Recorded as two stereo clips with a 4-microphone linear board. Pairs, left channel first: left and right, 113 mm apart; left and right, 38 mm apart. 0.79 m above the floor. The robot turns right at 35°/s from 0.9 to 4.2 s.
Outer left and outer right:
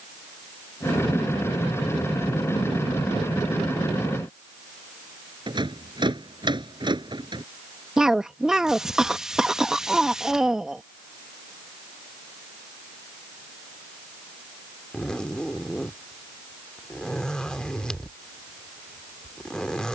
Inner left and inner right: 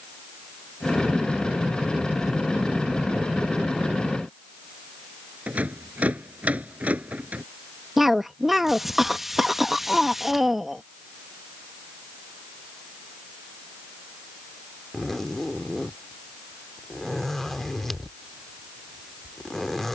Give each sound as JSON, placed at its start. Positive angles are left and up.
{"t": 5.5, "sound": "a rattle", "side_deg": -45}
{"t": 8.0, "sound": "a cough", "side_deg": -5}
{"t": 14.9, "sound": "a zipper", "side_deg": 10}